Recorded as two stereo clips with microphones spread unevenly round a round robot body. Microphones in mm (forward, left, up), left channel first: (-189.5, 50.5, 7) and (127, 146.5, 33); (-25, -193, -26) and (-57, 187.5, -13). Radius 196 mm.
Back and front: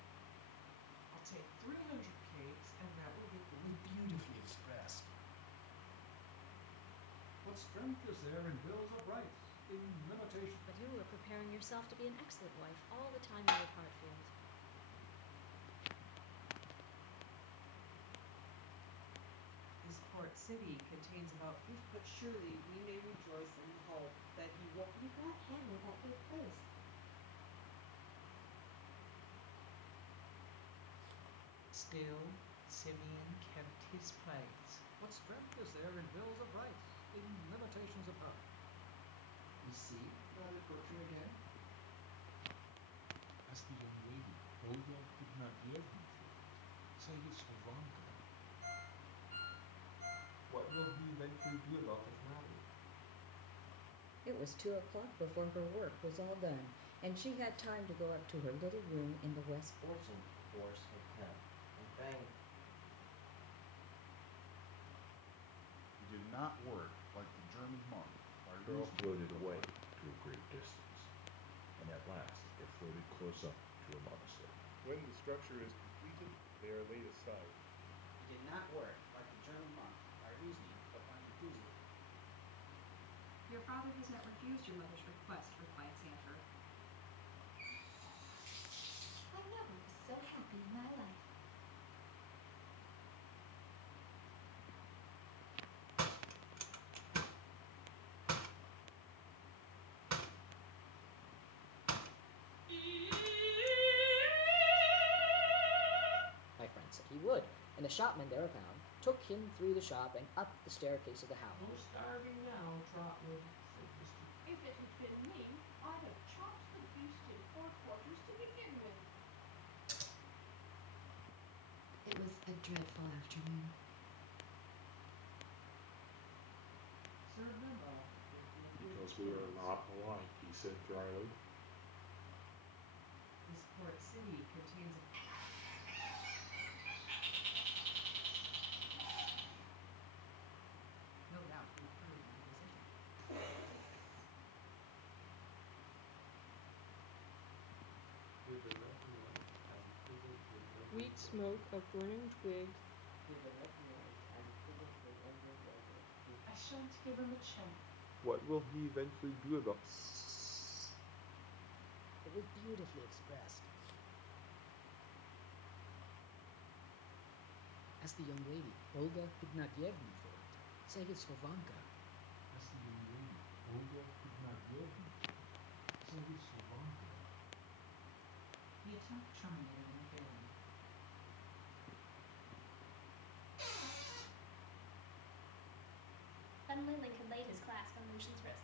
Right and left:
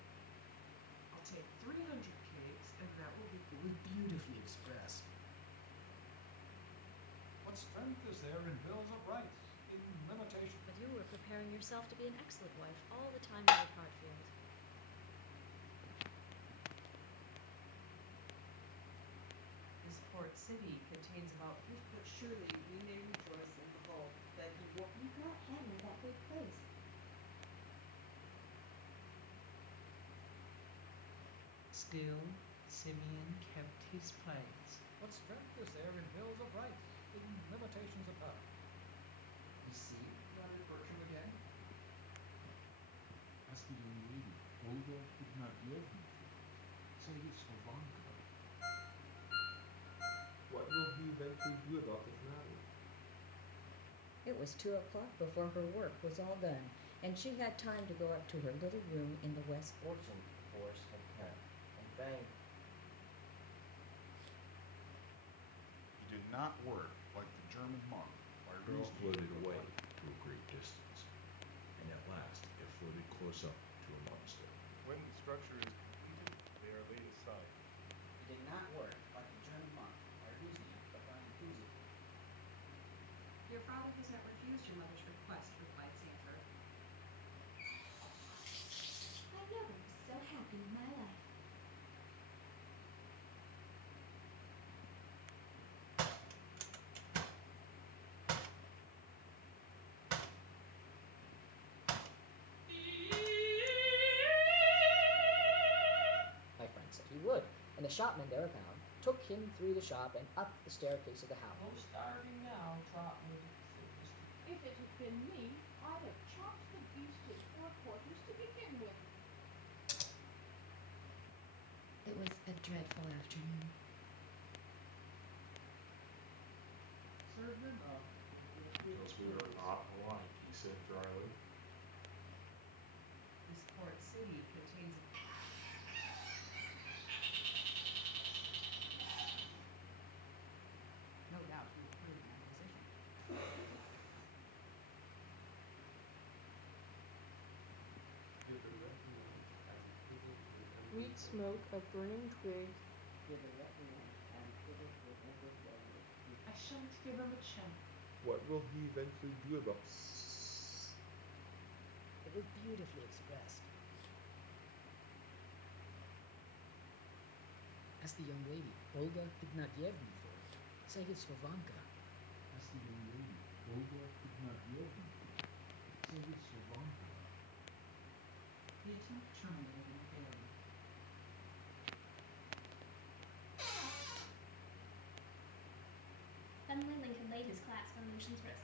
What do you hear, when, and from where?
1.1 s a woman speaking: 30° right, 3.5 m
3.5 s a man speaking: 135° right, 2.5 m
7.4 s a man speaking: 60° right, 3.5 m
10.7 s a woman speaking: 125° right, 1.2 m
13.5 s tapping: 95° right, 0.8 m
19.8 s a woman speaking: 50° left, 2.5 m
21.9 s a woman speaking: 25° left, 7.5 m
24.9 s a woman speaking: 10° left, 5 m
31.7 s a woman speaking: 125° right, 2.0 m
35.0 s a man speaking: 40° left, 1.6 m
39.6 s a woman speaking: 50° left, 4 m
43.5 s a man speaking: straight ahead, 1.9 m
48.6 s a ringtone: 60° right, 1.9 m
50.5 s a man speaking: 155° right, 2.5 m
54.2 s a woman speaking: 40° right, 1.2 m
59.8 s a man speaking: 10° left, 8 m
66.0 s a man speaking: 85° right, 1.4 m
68.7 s a man speaking: 70° right, 1.0 m
74.8 s a man speaking: 80° left, 1.4 m
78.2 s a man speaking: 10° left, 8.5 m
83.5 s a woman speaking: 60° left, 6 m
87.6 s a running tap: 35° right, 5 m
89.3 s a woman speaking: 25° left, 5.5 m
96.0 s a door slam: 55° left, 1.1 m
102.7 s singing: 25° left, 5.5 m
106.6 s a man speaking: 135° right, 1.1 m
111.6 s a woman speaking: 55° left, 7 m
114.5 s a woman speaking: 10° left, 7.5 m
119.9 s scissors: 40° right, 1.4 m
122.0 s a woman speaking: 25° right, 1.9 m
127.3 s a woman speaking: 35° left, 3.5 m
128.8 s a man speaking: 85° left, 1.8 m
133.5 s a woman speaking: 55° left, 6.5 m
135.1 s a bird: 40° left, 3 m
141.3 s a man speaking: 120° right, 2 m
143.2 s a cough: 5° right, 2.5 m
148.4 s a man speaking: 55° left, 4 m
150.9 s a woman speaking: 150° right, 1.0 m
153.3 s a man speaking: 10° right, 6 m
156.5 s a woman speaking: straight ahead, 4 m
158.2 s a man speaking: 105° left, 0.9 m
159.8 s a rattle: 10° left, 8.5 m
162.2 s a man speaking: 120° right, 0.8 m
168.0 s a man speaking: 130° right, 1.0 m
172.5 s a man speaking: 15° left, 2 m
178.8 s a woman speaking: 30° left, 3.5 m
183.6 s a cupboard door: 35° right, 4.5 m
186.7 s a woman speaking: 15° right, 3 m